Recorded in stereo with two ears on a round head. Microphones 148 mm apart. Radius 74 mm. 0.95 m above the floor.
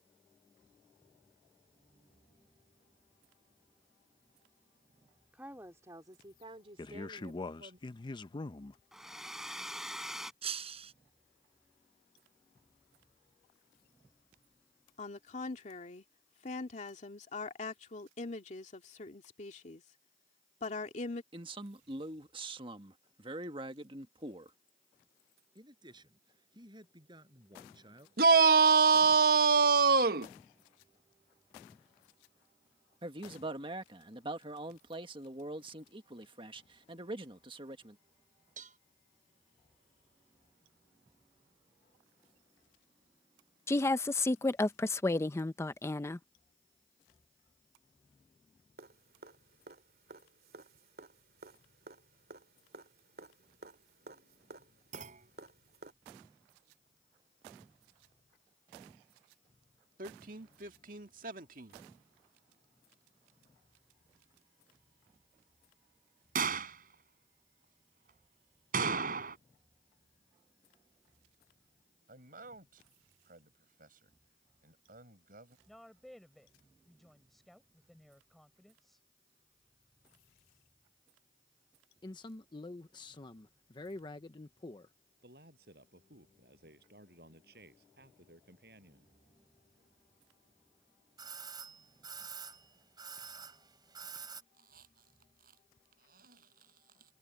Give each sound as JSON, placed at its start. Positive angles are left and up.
{"t": 5.3, "sound": "a woman speaking", "side_deg": -10}
{"t": 6.8, "sound": "a man speaking", "side_deg": 30}
{"t": 8.9, "sound": "a hair dryer", "side_deg": -5}
{"t": 10.4, "sound": "breaking glass", "side_deg": -40}
{"t": 15.0, "sound": "a woman speaking", "side_deg": 50}
{"t": 21.3, "sound": "a man speaking", "side_deg": -30}
{"t": 25.6, "sound": "a man speaking", "side_deg": -30}
{"t": 28.2, "sound": "a shout", "side_deg": -60}
{"t": 33.0, "sound": "a man speaking", "side_deg": -30}
{"t": 38.6, "sound": "a cowbell", "side_deg": -55}
{"t": 43.7, "sound": "a woman speaking", "side_deg": 15}
{"t": 48.8, "sound": "dripping", "side_deg": -65}
{"t": 54.9, "sound": "a clunk", "side_deg": -50}
{"t": 60.0, "sound": "a man speaking", "side_deg": -55}
{"t": 66.3, "sound": "a gunshot", "side_deg": -60}
{"t": 72.1, "sound": "a man speaking", "side_deg": -60}
{"t": 75.7, "sound": "a woman speaking", "side_deg": 0}
{"t": 82.0, "sound": "a man speaking", "side_deg": 30}
{"t": 85.2, "sound": "a man speaking", "side_deg": -65}
{"t": 91.2, "sound": "a doorbell", "side_deg": -25}
{"t": 94.5, "sound": "a squeak", "side_deg": -60}